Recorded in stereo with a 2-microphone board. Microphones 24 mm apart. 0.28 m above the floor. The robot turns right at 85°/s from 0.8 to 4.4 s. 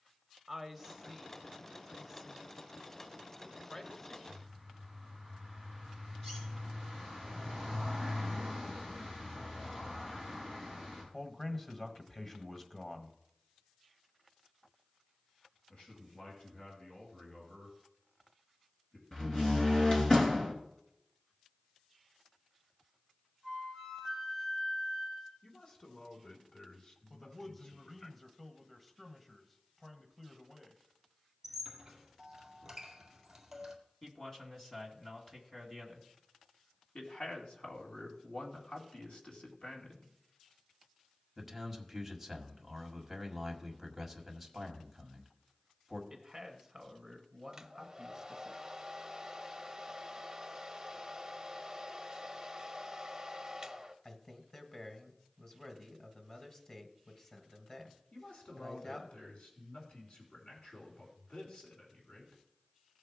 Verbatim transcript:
I see. I see. Fried fish. Paul Grandis's occupation was gone. I shouldn't like to have the altering of her. You must allow that there's... But the woods and ravines are filled with their skirmishers, trying to clear the way. Keep watch on this side, and I'll take care of the others. It has, however, one obvious disadvantage. The towns of Puget Sound are of a very lively, progressive, and aspiring kind. For it has, however, one obvious disadvantage. I think their bearing was worthy of the mother state which sent them there. You must allow that there's nothing supernatural about this, at any rate.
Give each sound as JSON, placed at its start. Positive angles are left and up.
{"t": 0.5, "sound": "a woman speaking", "side_deg": -5, "distance_m": 1.1}
{"t": 4.3, "sound": "a bird", "side_deg": 10, "distance_m": 5.0}
{"t": 11.1, "sound": "a man speaking", "side_deg": 20, "distance_m": 1.4}
{"t": 15.7, "sound": "a man speaking", "side_deg": 55, "distance_m": 4.0}
{"t": 19.1, "sound": "a door slam", "side_deg": 30, "distance_m": 2.5}
{"t": 23.4, "sound": "a flute", "side_deg": 20, "distance_m": 5.5}
{"t": 25.4, "sound": "a man speaking", "side_deg": 50, "distance_m": 2.5}
{"t": 27.1, "sound": "a man speaking", "side_deg": 10, "distance_m": 1.2}
{"t": 31.4, "sound": "a squeak", "side_deg": -10, "distance_m": 1.9}
{"t": 34.0, "sound": "a man speaking", "side_deg": 20, "distance_m": 2.5}
{"t": 37.0, "sound": "a man speaking", "side_deg": 60, "distance_m": 2.5}
{"t": 41.4, "sound": "a man speaking", "side_deg": 0, "distance_m": 1.6}
{"t": 46.1, "sound": "a man speaking", "side_deg": -20, "distance_m": 1.3}
{"t": 47.5, "sound": "a hair dryer", "side_deg": -20, "distance_m": 0.7}
{"t": 54.0, "sound": "a man speaking", "side_deg": 30, "distance_m": 1.7}
{"t": 58.1, "sound": "a man speaking", "side_deg": 65, "distance_m": 3.0}